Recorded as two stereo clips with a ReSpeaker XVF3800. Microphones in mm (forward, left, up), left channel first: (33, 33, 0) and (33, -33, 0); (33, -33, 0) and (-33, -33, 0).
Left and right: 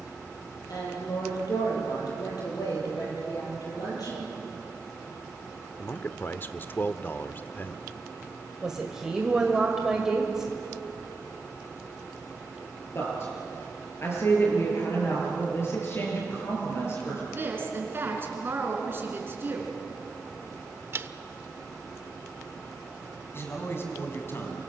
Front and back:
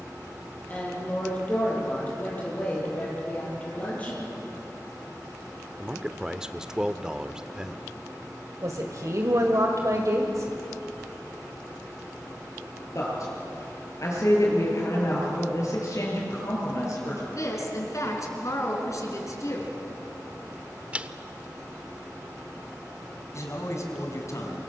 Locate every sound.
0.7 s a woman speaking: 70° left, 10 m
5.8 s a man speaking: 110° left, 1.0 m
8.6 s a woman speaking: 170° right, 2 m
12.9 s a woman speaking: 35° left, 8 m
17.3 s a woman speaking: 35° right, 5 m
20.9 s a man speaking: 120° right, 0.9 m
23.3 s a man speaking: 35° left, 4.5 m